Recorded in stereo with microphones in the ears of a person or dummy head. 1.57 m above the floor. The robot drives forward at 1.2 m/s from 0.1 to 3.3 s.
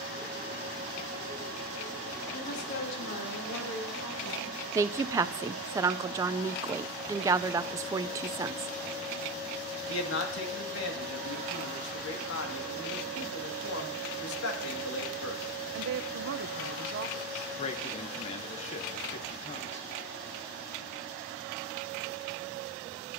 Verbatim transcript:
Thank you, Patsy, said Uncle John meekly, and gathered up his forty-two cents. He had not taken advantage of the opinion which the great body of the people had formed respecting the late birth. And they had promoted him to his office. Breaking in command of a ship of fifty tons.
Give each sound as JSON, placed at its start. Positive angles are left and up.
{"t": 2.3, "sound": "a woman speaking", "side_deg": 60, "distance_m": 3.5}
{"t": 4.8, "sound": "a woman speaking", "side_deg": -15, "distance_m": 0.5}
{"t": 9.9, "sound": "a man speaking", "side_deg": 75, "distance_m": 2.0}
{"t": 15.7, "sound": "a woman speaking", "side_deg": -55, "distance_m": 0.7}
{"t": 17.6, "sound": "a man speaking", "side_deg": 30, "distance_m": 0.9}